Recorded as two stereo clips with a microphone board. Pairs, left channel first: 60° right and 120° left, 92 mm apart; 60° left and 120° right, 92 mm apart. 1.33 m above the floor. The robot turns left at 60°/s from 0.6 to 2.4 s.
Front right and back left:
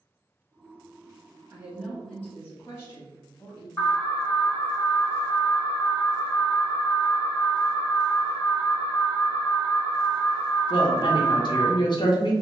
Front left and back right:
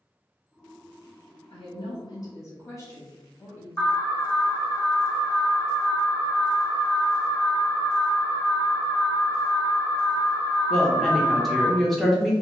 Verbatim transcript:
I had not meant it as a question, or even... Well, anyhow, dear, we'll start to meet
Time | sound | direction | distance
1.5 | a woman speaking | 60° left | 1.3 m
3.8 | an alarm | 10° left | 1.0 m
10.7 | a woman speaking | 25° right | 0.8 m